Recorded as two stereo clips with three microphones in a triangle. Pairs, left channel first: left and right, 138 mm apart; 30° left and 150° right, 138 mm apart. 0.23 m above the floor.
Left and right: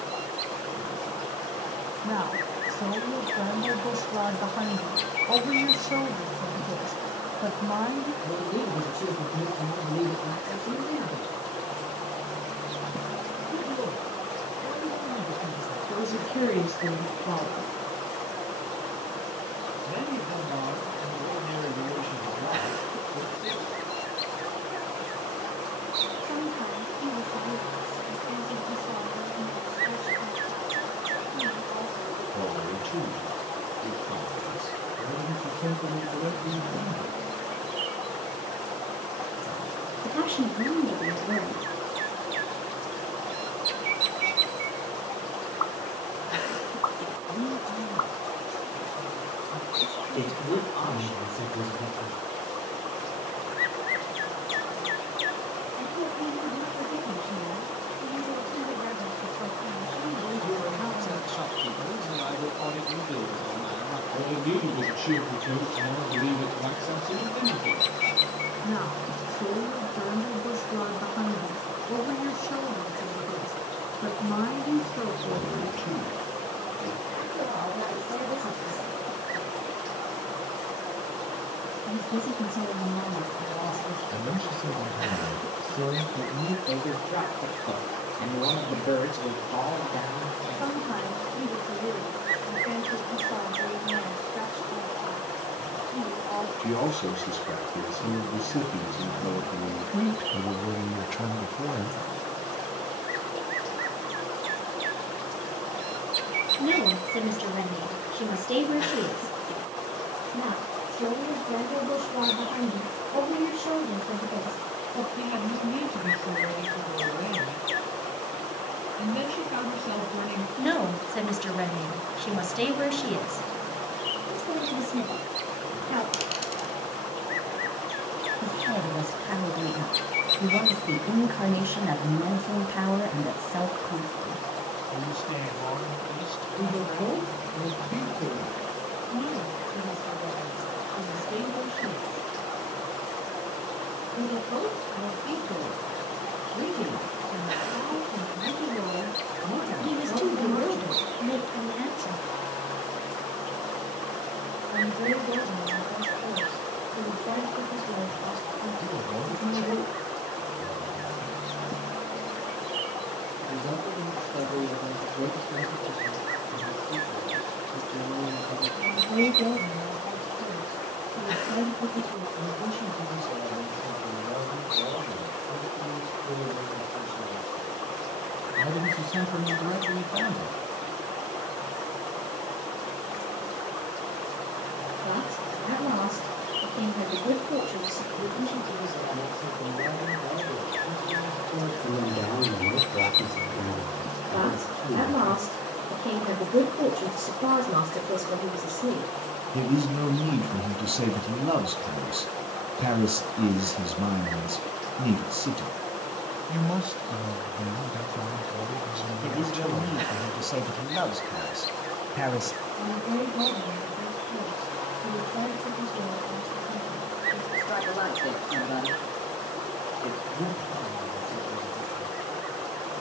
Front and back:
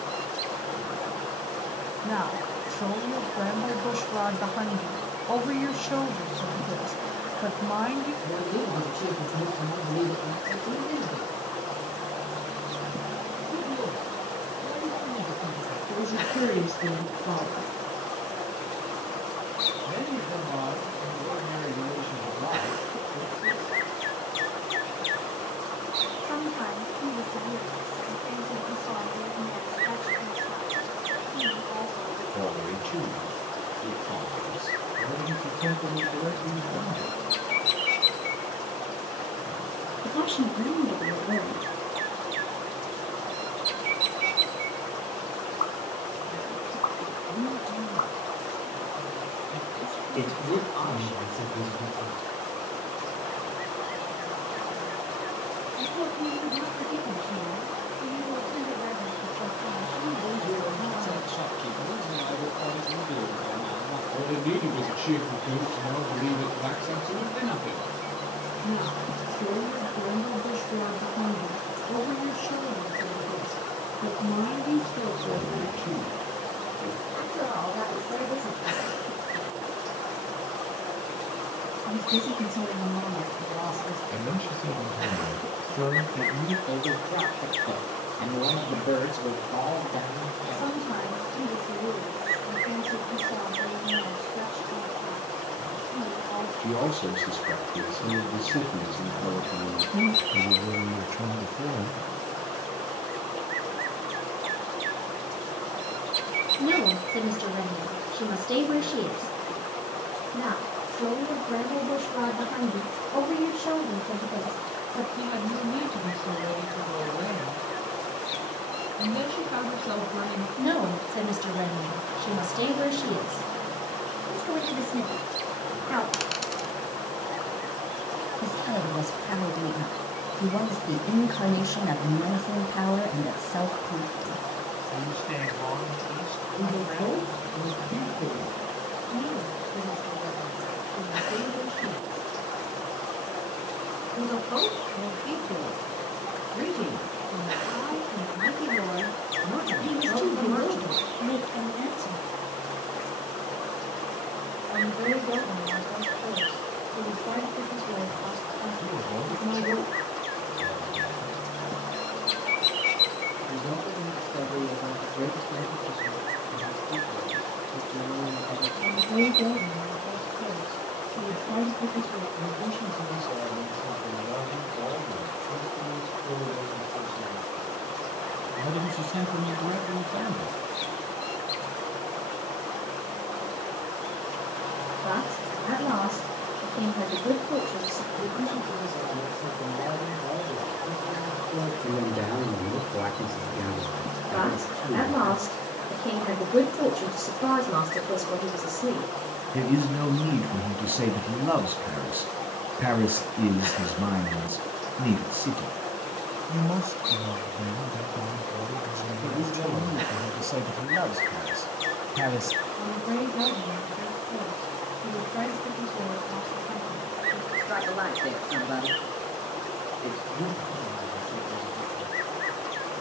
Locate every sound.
2.0 s a woman speaking: 65° right, 1.4 m
8.2 s a man speaking: 30° left, 2.5 m
13.5 s a man speaking: 90° right, 8 m
15.9 s a woman speaking: 55° left, 3.5 m
19.9 s a man speaking: 95° right, 6 m
26.2 s a woman speaking: 55° right, 8.5 m
32.3 s a man speaking: 50° right, 6.5 m
35.0 s a man speaking: 80° right, 4 m
40.0 s a woman speaking: 15° right, 3.5 m
45.6 s a pop: 45° left, 0.9 m
47.3 s a woman speaking: 65° left, 2 m
50.1 s a man speaking: 50° left, 5.5 m
55.8 s a woman speaking: 70° right, 7 m
60.2 s a man speaking: 5° left, 1.8 m
64.1 s a man speaking: 70° right, 5.5 m
68.6 s a woman speaking: 25° left, 2.5 m
75.2 s a man speaking: 70° right, 7.5 m
77.1 s a woman speaking: 75° right, 6.5 m
81.9 s a woman speaking: 120° left, 2.0 m
84.1 s a man speaking: 50° right, 1.8 m
86.7 s a man speaking: 60° left, 4.5 m
90.5 s a woman speaking: 15° right, 5 m
96.6 s a man speaking: 70° left, 3.5 m
99.9 s a man speaking: 175° left, 1.0 m
106.6 s a woman speaking: 95° right, 2.5 m
110.3 s a woman speaking: 50° right, 7 m
115.2 s a woman speaking: 100° right, 3 m
120.6 s a woman speaking: 175° left, 1.9 m
124.3 s a woman speaking: 75° right, 2.5 m
126.1 s a dropped coin: 60° right, 1.1 m
128.4 s a woman speaking: 25° right, 1.4 m
134.9 s a man speaking: 105° left, 1.5 m
136.6 s a woman speaking: 10° right, 2.5 m
139.1 s a woman speaking: 50° right, 6 m
144.2 s a woman speaking: 55° right, 3 m
149.8 s a woman speaking: 5° right, 3 m
154.7 s a woman speaking: 90° right, 7 m
158.8 s a man speaking: 115° right, 1.7 m
163.4 s a man speaking: 60° right, 7.5 m
168.8 s a woman speaking: 95° right, 7 m
172.3 s a man speaking: 55° right, 9.5 m
178.6 s a man speaking: 135° right, 1.8 m
185.0 s a man speaking: 80° right, 7.5 m
188.1 s a man speaking: 85° right, 7.5 m
191.8 s a man speaking: 115° left, 3.5 m
194.3 s a man speaking: 55° right, 8 m
199.5 s a man speaking: 80° right, 1.6 m
206.5 s a man speaking: 155° right, 0.9 m
209.2 s a man speaking: 175° right, 1.1 m
212.8 s a woman speaking: 50° right, 4 m
217.6 s a man speaking: 135° left, 3 m
220.0 s a man speaking: 25° right, 4.5 m